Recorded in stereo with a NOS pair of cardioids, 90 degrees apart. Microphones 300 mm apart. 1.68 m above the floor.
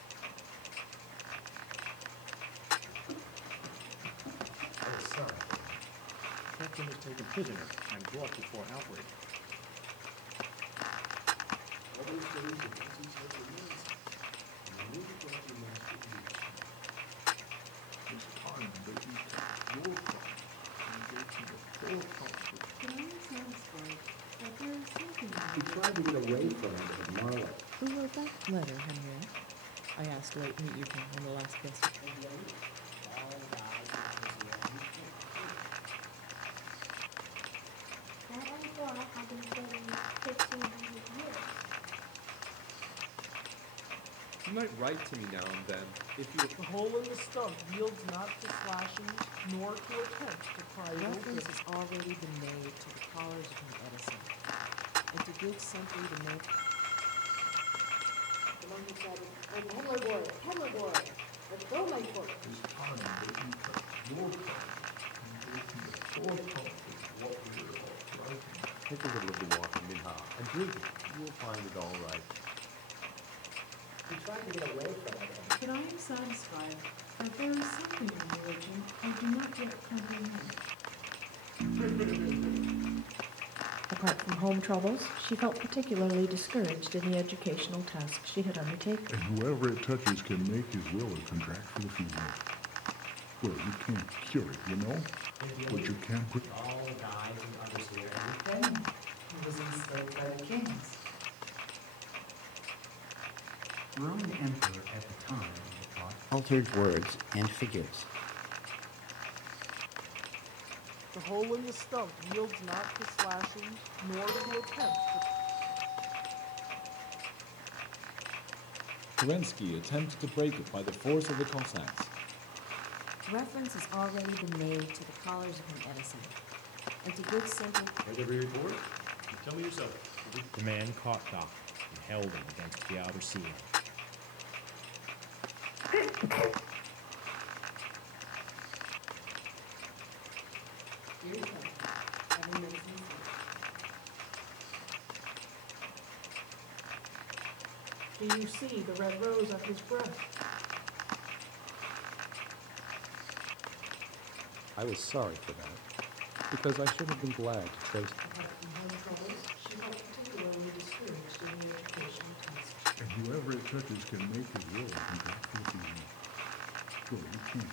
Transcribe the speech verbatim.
Son, Captain was taken prisoner and brought before Alfred. All those days the princes had the means, and the only God your master used. This time that you took your part and gave to the four parts. That sounds like that there's something wrong. He tried to get away from it at Marley. Who wrote that letter, Henry? I asked late in the evening when the last guest had come. That uncle had been living fifteen hundred years. You might write to me now and then, if you... The hole in the stump yields not to slashing, nor to attempt to pry it open. Reference has already been made to the collars of King Edison, and to give simply the name... Among the seven, and Hemmerboy, Hemmerboy, and go my foot. This time that you took your part and gave to the four parts of what we were all writing. Take a little of the water, Minha, and drink it. You will find it all right. He tried to get away from it. But I am satisfied that there is something in religion I do not yet comprehend. Apart from home troubles, she felt particularly discouraged in the educational task she had undertaken. And whoever it touches can make his will or contract for the future. Well, you can't cure it, you know? But you can put... All died and others were everything. He was enslaved by the kings. Roman emperor at the time taught altered words and figures. The hole in the stump yields not to slashing, nor to attempt to... Kerensky attempted to break it by the force of the Cossacks. Reference has already been made to the collars of King Edison, and to give simple... Read every report? Tell me yourself. The man caught Doc and held him against the outer ceiling. Do you see the red rose on his breast? I was sorry for that, because I should have been glad to trace it. Apart from home troubles, she felt particularly discouraged in the educational task. And whoever it touches can make his will and contract for the future. Well, you can't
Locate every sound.
2.9 s running footsteps: 65° left, 6.5 m; by 4.7 s 55° left, 4.5 m
4.8 s a man speaking: 55° left, 6.5 m
6.6 s a man speaking: 5° left, 1.5 m
11.9 s a man speaking: 50° left, 5.5 m
18.1 s a man speaking: 40° left, 1.8 m
22.8 s a woman speaking: 10° right, 4.5 m
25.6 s a man speaking: 55° right, 1.3 m
27.8 s a woman speaking: 35° right, 0.7 m
32.0 s a man speaking: 25° left, 4 m
38.3 s a woman speaking: 5° left, 2.5 m
44.5 s a man speaking: 30° right, 1.1 m
46.6 s a woman speaking: 15° left, 1.2 m
51.0 s a woman speaking: 65° left, 0.7 m
56.5 s a phone ringing: 30° left, 3 m
58.6 s a woman speaking: 20° left, 4.5 m
62.4 s a man speaking: 65° left, 5.5 m
68.9 s a man speaking: 10° left, 1.0 m
74.1 s a man speaking: 5° right, 4 m
75.6 s a woman speaking: 50° left, 3 m
81.6 s laughter: 50° right, 1.2 m
83.9 s a woman speaking: 5° right, 1.6 m
89.1 s a man speaking: 5° left, 1.0 m
95.4 s a man speaking: 70° left, 5 m
98.5 s a woman speaking: 60° left, 6 m
104.0 s a man speaking: 15° right, 3 m
106.3 s a man speaking: 25° left, 0.6 m
111.2 s a woman speaking: 10° right, 0.6 m
114.3 s a doorbell: 65° left, 7 m
119.2 s a man speaking: 20° left, 1.1 m
123.3 s a woman speaking: 60° left, 1.2 m
128.0 s a man speaking: 60° left, 2 m
130.6 s a man speaking: 30° right, 0.7 m
135.9 s a sneeze: 70° left, 0.6 m
141.2 s a woman speaking: 50° left, 4 m
148.2 s a woman speaking: 70° right, 1.3 m
154.8 s a man speaking: 15° right, 0.5 m
158.2 s a woman speaking: 65° left, 7 m
163.0 s a man speaking: 45° left, 1.3 m